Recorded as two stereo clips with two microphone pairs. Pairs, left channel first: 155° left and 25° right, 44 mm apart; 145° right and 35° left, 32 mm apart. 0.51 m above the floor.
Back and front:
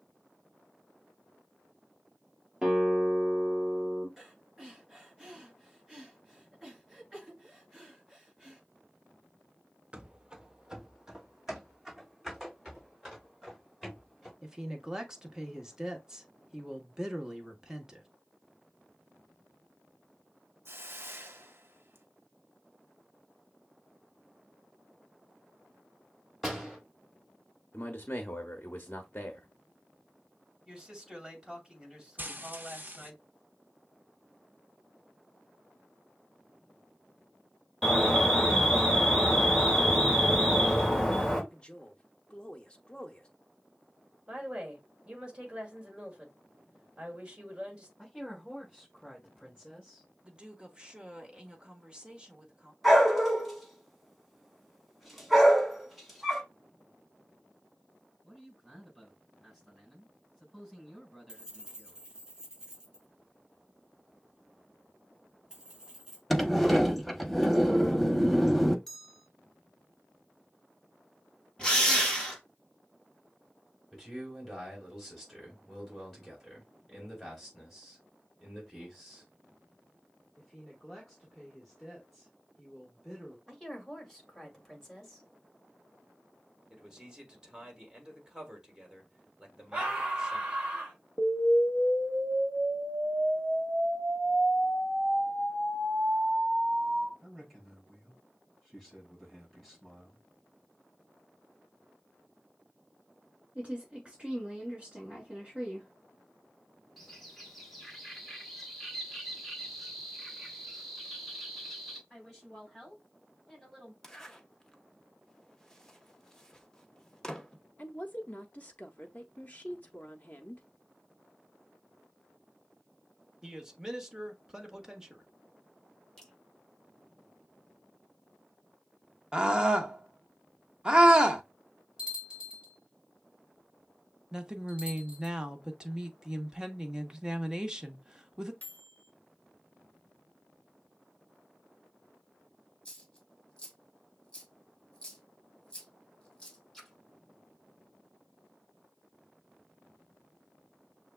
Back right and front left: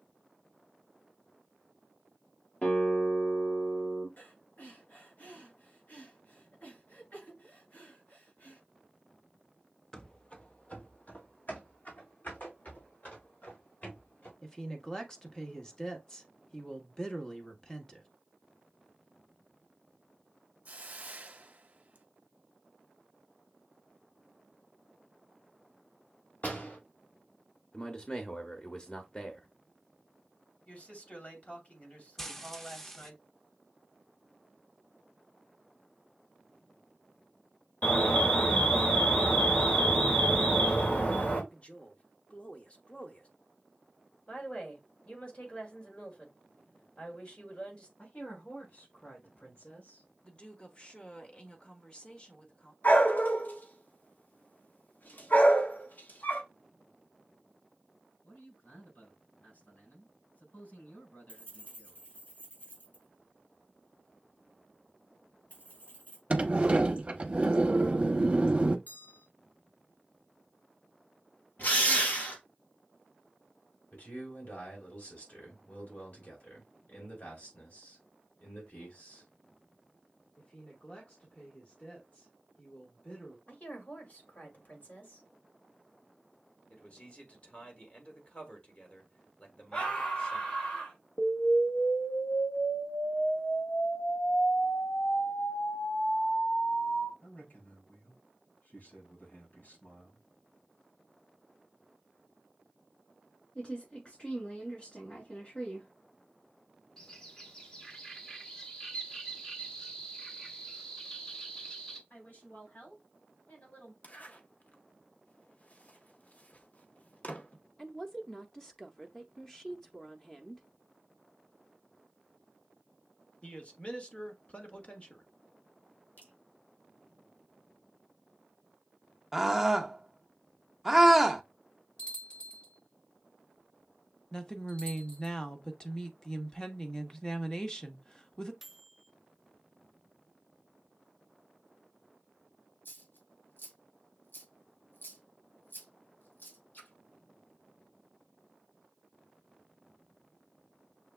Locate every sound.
2.6 s a guitar: 105° right, 2 m
4.2 s breathing: 110° right, 4.5 m
9.9 s running footsteps: 85° right, 0.6 m; by 14.3 s 115° right, 4 m
14.4 s a woman speaking: 90° right, 1.2 m
20.6 s a hiss: straight ahead, 0.8 m
26.4 s a door slam: 115° right, 2 m
27.7 s a man speaking: 175° left, 0.8 m
30.6 s a man speaking: 105° right, 3 m
32.2 s frying: 60° right, 0.6 m
37.8 s an alarm: 125° right, 2 m
41.5 s a man speaking: 150° right, 0.9 m
44.3 s a woman speaking: 90° right, 2 m
48.0 s a woman speaking: 115° right, 3 m
50.2 s a woman speaking: 90° right, 1.4 m
52.8 s a dog barking: 115° right, 1.2 m
58.2 s a man speaking: 120° right, 5 m
61.3 s keys jangling: 105° right, 3 m
66.3 s a sliding door: 60° left, 0.7 m
68.9 s a bell: 125° right, 0.8 m
71.6 s a drill: 135° right, 3.5 m
73.9 s a man speaking: 115° right, 3 m
80.4 s a woman speaking: 120° right, 1.4 m
83.5 s a woman speaking: 125° right, 2.5 m
86.7 s a man speaking: 100° right, 2 m
89.7 s a scream: 90° right, 2.5 m
91.2 s an explosion: 115° right, 0.8 m
97.2 s a man speaking: 120° right, 4.5 m
103.5 s a woman speaking: 95° right, 2.5 m
107.0 s a bird: 120° right, 1.3 m
112.1 s a woman speaking: 115° right, 4 m
114.0 s a zipper: 130° right, 0.8 m
117.8 s a woman speaking: 155° left, 0.7 m
123.4 s a man speaking: 105° right, 1.2 m
126.2 s dripping: 125° right, 4 m
129.3 s a scream: 35° right, 0.7 m
132.0 s a bell: 95° right, 2.5 m
134.3 s a woman speaking: 90° right, 0.8 m
138.6 s a microwave: 115° left, 0.7 m
142.8 s a dropped coin: 140° right, 1.8 m
146.7 s a splash: 130° right, 5 m